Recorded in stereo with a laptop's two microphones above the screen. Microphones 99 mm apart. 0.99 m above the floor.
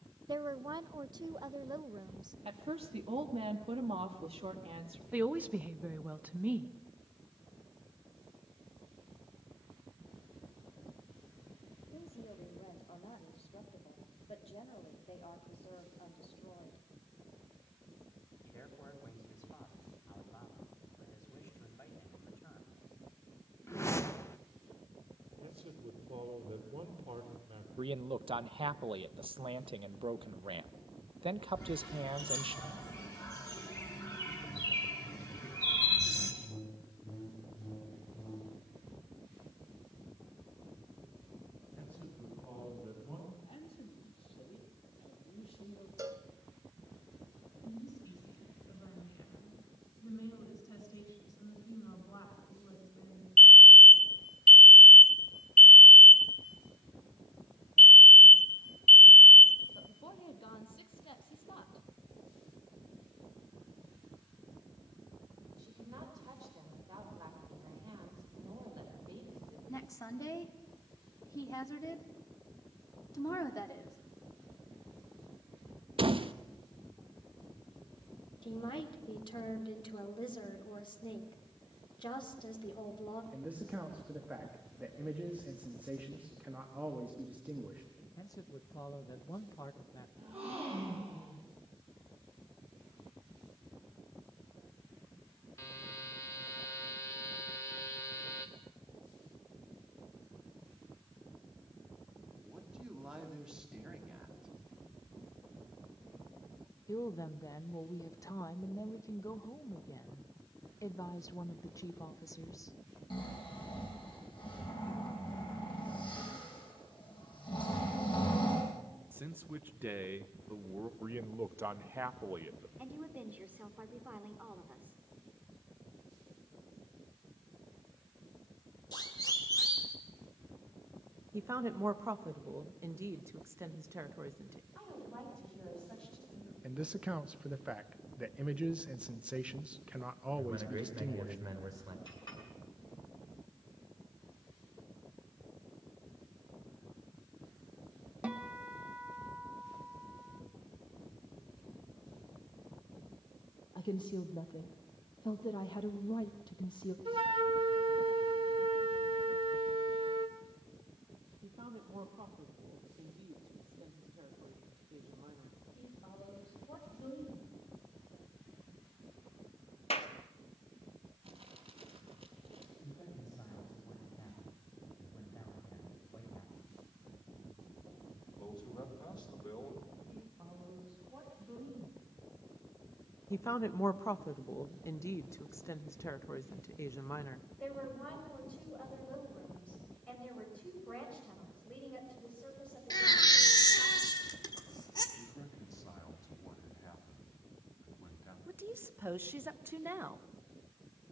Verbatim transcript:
There were one or two other little rooms. At first, the old man put him off with short answers. They always behave very well to me. Things here in Wren are not indestructible, but generally they are preserved undestroyed. He therefore acquainted his father, Alibaba, with his wish to invite him in return. Hence it would follow that one part of Maverick... Brian looked unhappily at the slanting and broken ramp, then cupped his hands and shouted. Hence it would follow that one... Answer me, silly. Have you seen a... In this species, the Burmese animal, the male is testaceous and the female black is what has been indicated. But before he had gone six steps, he stopped. She could not touch them without blackening her hands, nor let her baby live. Next Sunday? He hazarded. Tomorrow, that is. He might be turned into a lizard or a snake, just as the old law... And this accounts for the fact that images and sensations cannot always be distinguished. Hence it would follow that one part of that... What do you lie there staring at? Kill them then while we have time, and then we can go home again, advised one of the chief officers. Since which day the world... Brian looked unhappily at them. And you avenge yourself by reviling all of us. He found it more profitable, indeed, to extend his territories into... I don't like to hear of such... And this accounts for the fact that images and sensations cannot always be distinguished. Men were slain. I concealed nothing. Felt that I had a right to conceal... He found it more profitable, indeed, to extend his territories into Asia Minor. He follows what game? He begged in silence toward the cabin, and went down again, quite happy. Those who have passed the bill... He follows what game? He found it more profitable, indeed, to extend his territories into Asia Minor. There were one or two other little rooms, and there were two branch tunnels leading up to the surface of the ground. He reconciled to what had happened, and went down. What do you suppose she's up to now?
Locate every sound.
0.3 s a woman speaking: 45° right (ahead or behind), 0.6 m
2.5 s a woman speaking: 85° right, 1.4 m
5.1 s a woman speaking: 15° right (ahead or behind), 0.8 m
11.9 s a woman speaking: 80° left, 2.5 m
18.4 s a man speaking: 30° left (ahead or behind), 4.5 m
23.7 s a whoosh: 30° left (ahead or behind), 0.8 m
25.4 s a man speaking: 75° right (ahead or behind), 2.5 m
27.8 s a man speaking: 65° right (ahead or behind), 0.6 m
31.6 s a bird: 35° left (ahead or behind), 5.5 m
36.4 s a whoosh: 40° left (ahead or behind), 4 m
41.8 s a man speaking: 15° left (ahead or behind), 8 m
43.5 s a man speaking: 70° left (ahead or behind), 2.5 m
46.0 s a cowbell: 30° right (ahead or behind), 1.1 m
47.6 s a woman speaking: 40° left (ahead or behind), 9 m
53.4 s a fire alarm: 10° left (ahead or behind), 1.2 m
59.8 s a woman speaking: 60° left (ahead or behind), 1.6 m
65.6 s a woman speaking: 40° right (ahead or behind), 5 m
69.7 s a woman speaking: 35° left (ahead or behind), 2.5 m
76.0 s a door slam: 65° right (ahead or behind), 0.8 m
78.4 s a woman speaking: 55° left (ahead or behind), 3.5 m
83.3 s a man speaking: 15° right (ahead or behind), 1.7 m
88.2 s a man speaking: 35° left (ahead or behind), 1.1 m
90.2 s a gasp: 10° right (ahead or behind), 8 m
95.6 s a buzzer: 25° left (ahead or behind), 3 m
102.4 s a man speaking: 10° right (ahead or behind), 2.5 m
106.9 s a woman speaking: 35° left (ahead or behind), 0.7 m
113.1 s snoring: 55° left (ahead or behind), 8.5 m
119.1 s a man speaking: 20° right (ahead or behind), 0.9 m
121.0 s a man speaking: 25° right (ahead or behind), 1.1 m
122.8 s a woman speaking: 10° right (ahead or behind), 2.5 m
128.9 s a siren: 45° left (ahead or behind), 2.5 m; by 129.9 s 30° left (ahead or behind), 3 m
131.3 s a woman speaking: 30° right (ahead or behind), 1.1 m
134.8 s a woman speaking: 10° left (ahead or behind), 7 m
136.6 s a man speaking: 10° right (ahead or behind), 0.8 m
140.4 s a man speaking: 35° right (ahead or behind), 3 m
142.1 s a clink: 50° left (ahead or behind), 5.5 m
148.2 s a guitar: 15° right (ahead or behind), 1.1 m
153.8 s a woman speaking: 50° left (ahead or behind), 1.1 m
157.1 s a flute: 65° right (ahead or behind), 2 m
161.4 s a woman speaking: 75° right (ahead or behind), 1.7 m
165.8 s a woman speaking: 60° left (ahead or behind), 5.5 m
169.9 s a clap: 80° left, 1.4 m
171.2 s crumpling: 65° right (ahead or behind), 4 m
172.8 s a man speaking: 35° left (ahead or behind), 6.5 m
178.4 s a man speaking: 45° left (ahead or behind), 6 m
180.1 s a woman speaking: 15° right (ahead or behind), 5 m
183.3 s a woman speaking: 30° left (ahead or behind), 0.7 m
187.6 s a woman speaking: 15° left (ahead or behind), 6 m
192.9 s a baby crying: 45° left (ahead or behind), 1.7 m
195.2 s a man speaking: 35° left (ahead or behind), 2.5 m
198.5 s a woman speaking: 25° right (ahead or behind), 0.9 m